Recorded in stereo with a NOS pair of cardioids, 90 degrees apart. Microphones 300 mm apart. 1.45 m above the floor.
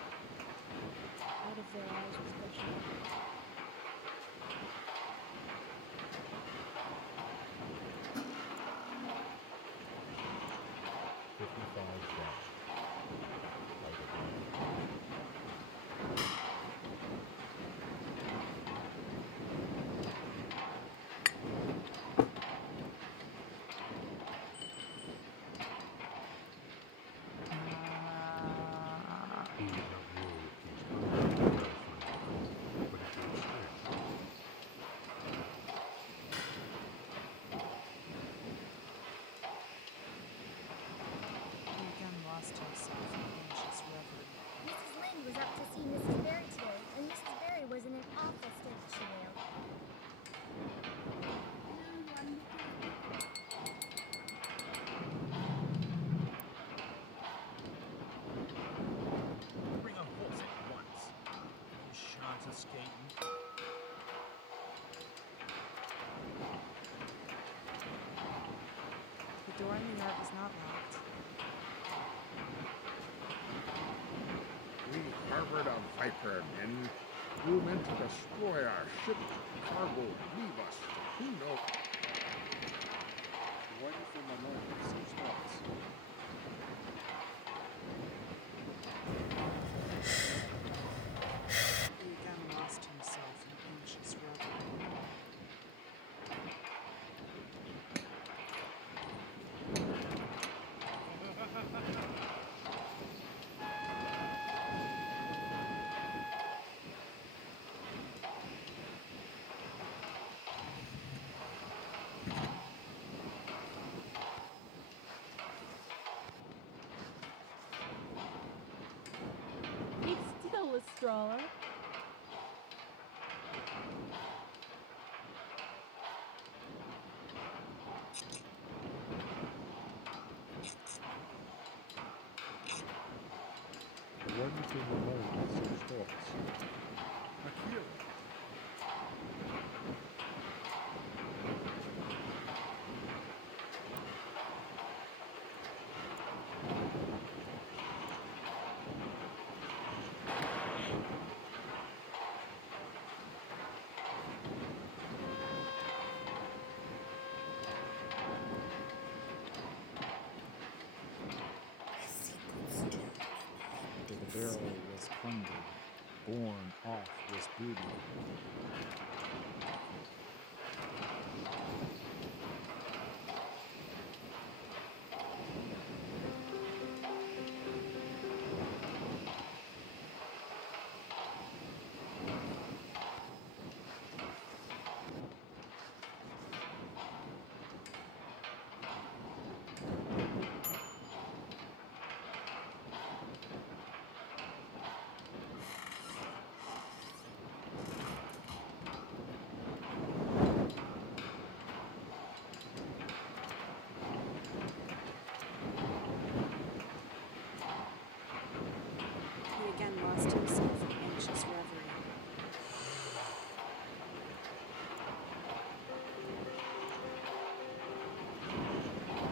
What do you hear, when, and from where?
1.4 s a woman speaking: 20° right
8.1 s cutlery clinking: 15° left
11.3 s a man speaking: 35° left
16.2 s a clap: 60° left
21.2 s tapping: 70° left
24.5 s a bell: 65° left
27.5 s frying: 55° left
29.6 s a man speaking: 65° left
36.3 s a clap: 45° left
41.8 s a woman speaking: 70° left
44.6 s a woman speaking: 40° left
51.6 s a child speaking: 40° left
53.2 s tapping: 65° left
55.0 s breathing: 20° left
56.4 s a ringtone: 65° right
59.8 s a man speaking: 50° left
63.2 s a chime: 5° right
69.5 s a woman speaking: 50° left
74.9 s a man speaking: 40° left
81.7 s a rattle: 30° left
83.7 s a man speaking: 30° left
89.1 s breathing: 45° left
92.0 s a woman speaking: 55° left
98.0 s chopping: 35° right
101.1 s laughter: 30° right
103.6 s a trumpet: straight ahead
110.5 s a drawer: 45° left
120.0 s a woman speaking: 70° right
128.1 s tearing paper: 25° left
134.2 s a man speaking: 35° left
137.4 s a man speaking: 45° right
144.0 s a ringtone: 15° right
150.3 s a gunshot: 5° left
155.2 s a trumpet: 45° left
161.9 s whispering: 25° left
164.1 s a man speaking: 10° left
176.2 s a piano: 55° left
190.6 s a microwave: 55° left
195.5 s a cupboard door: 65° left
209.6 s a woman speaking: 35° right
212.6 s snoring: 50° left
215.9 s a piano: 50° left